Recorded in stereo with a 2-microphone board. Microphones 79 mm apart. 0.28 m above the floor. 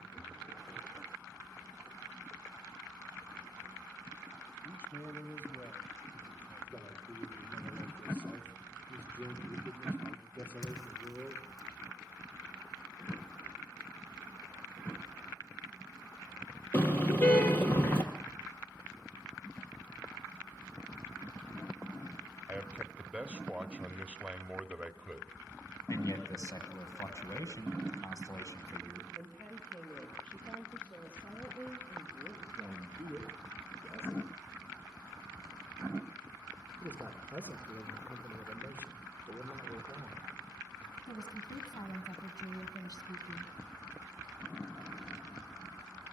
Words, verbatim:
have kept the best watch on Miss Langmore that I could. And yet the secular fluctuation of the constellation figure. When Patty came in, she found Priscilla quietly and wouldn't go and do it. Yes. It was not pleasant being in the company of a nation, but would not work out. There was complete silence after Julia finished speaking.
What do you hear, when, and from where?
4.6 s a man speaking: 25° left (ahead or behind), 1.2 m
6.7 s a man speaking: 30° left (ahead or behind), 6.5 m
10.4 s a crack: 45° left (ahead or behind), 3.5 m
16.7 s a car horn: 25° left (ahead or behind), 2.5 m
22.5 s a man speaking: 15° right (ahead or behind), 1.1 m
25.9 s a man speaking: 40° left (ahead or behind), 1.9 m
29.1 s a woman speaking: 15° left (ahead or behind), 5.5 m
32.5 s a man speaking: 30° right (ahead or behind), 5 m
36.8 s a man speaking: 25° right (ahead or behind), 2.5 m
41.1 s a woman speaking: 60° left (ahead or behind), 2 m